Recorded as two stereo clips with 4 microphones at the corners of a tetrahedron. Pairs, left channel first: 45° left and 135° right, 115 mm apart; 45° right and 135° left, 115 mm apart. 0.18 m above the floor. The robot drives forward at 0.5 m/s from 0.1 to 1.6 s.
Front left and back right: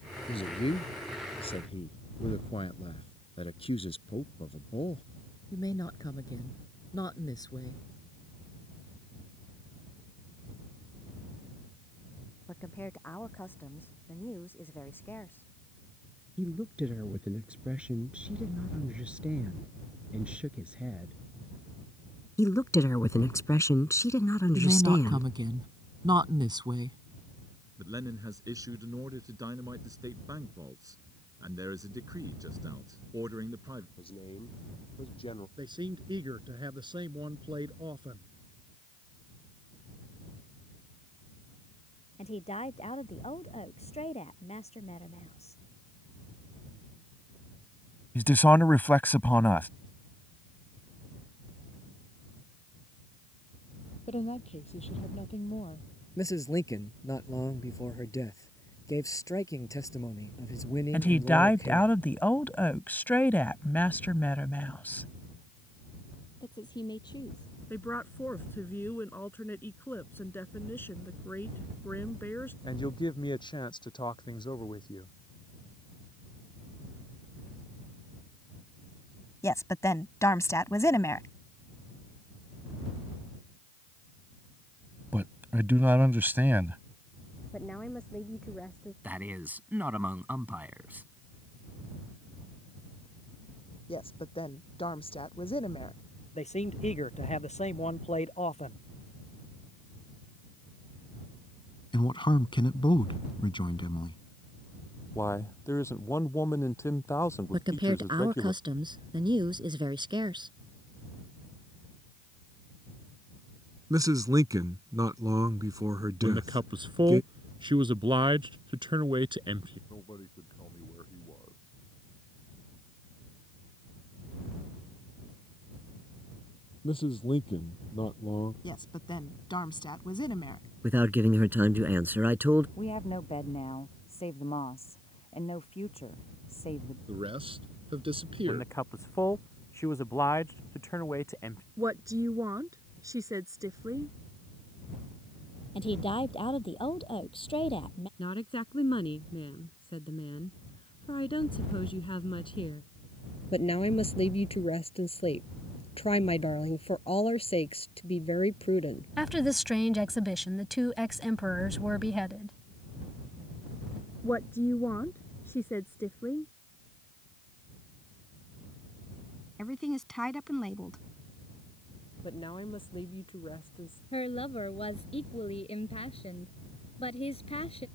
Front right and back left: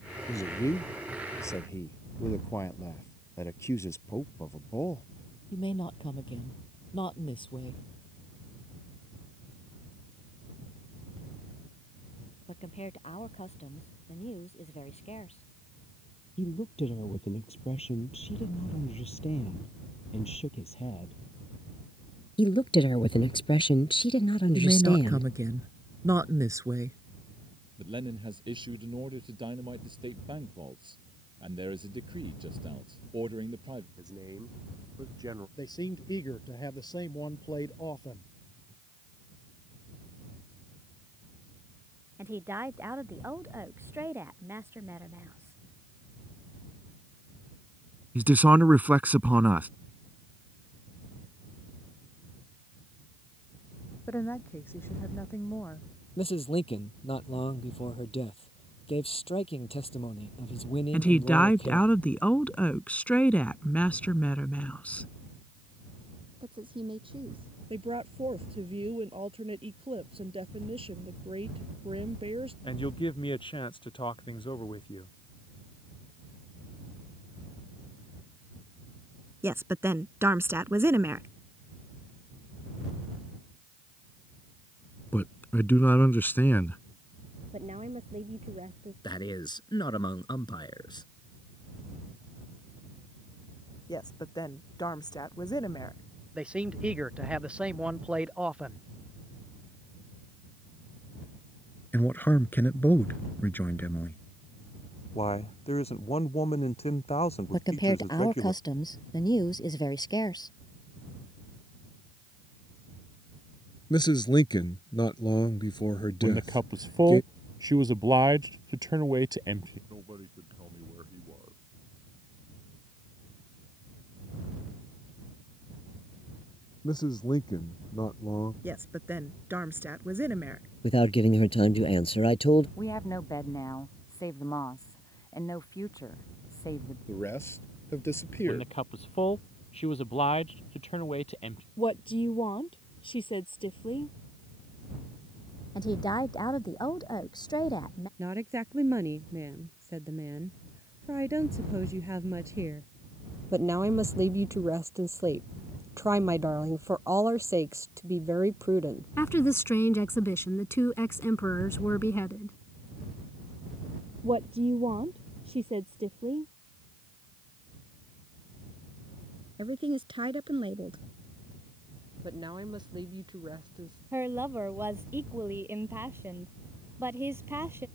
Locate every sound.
0.3 s a man speaking: 15° left; by 5.1 s 20° left
5.5 s a woman speaking: 10° right
12.5 s a woman speaking: 30° right
16.4 s a woman speaking: 55° right
22.4 s a woman speaking: 15° right
24.6 s a woman speaking: 170° right
27.8 s a man speaking: 170° left
34.0 s a man speaking: 80° left
35.6 s a man speaking: 95° right
42.2 s a woman speaking: 65° left
48.1 s a man speaking: 90° left
54.1 s a woman speaking: 25° left
56.2 s a man speaking: 15° right
60.9 s a woman speaking: 5° left
66.4 s a woman speaking: 95° left
67.7 s a woman speaking: 115° left
72.6 s a man speaking: 5° right
79.4 s a woman speaking: 85° left
85.1 s a man speaking: 90° right
87.5 s a woman speaking: 125° left
89.0 s a man speaking: 65° right
93.9 s a woman speaking: 10° left
96.3 s a man speaking: 55° left
101.9 s a man speaking: 20° left
105.2 s a man speaking: 20° right
107.5 s a woman speaking: 95° right
113.9 s a man speaking: 85° right
116.2 s a man speaking: 175° right
119.9 s a man speaking: 90° left
126.8 s a man speaking: 5° left
128.6 s a woman speaking: 70° left
130.8 s a man speaking: 65° right
132.8 s a woman speaking: 15° left
137.1 s a man speaking: 110° right
138.5 s a man speaking: 20° right
141.8 s a woman speaking: 75° right
145.8 s a woman speaking: 5° left
148.2 s a woman speaking: 75° left
153.5 s a woman speaking: 75° left
159.2 s a woman speaking: 45° right
164.2 s a woman speaking: 115° left
169.6 s a woman speaking: 130° left
172.2 s a woman speaking: 85° left
174.1 s a woman speaking: 70° left